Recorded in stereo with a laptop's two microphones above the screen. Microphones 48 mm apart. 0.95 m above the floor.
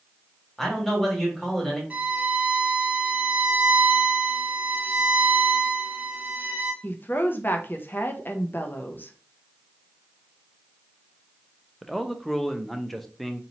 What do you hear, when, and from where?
0.6 s a man speaking: 5° left (ahead or behind), 1.4 m
1.9 s a violin: 25° right (ahead or behind), 0.8 m
6.8 s a woman speaking: 40° left (ahead or behind), 0.5 m
11.8 s a man speaking: 5° left (ahead or behind), 0.6 m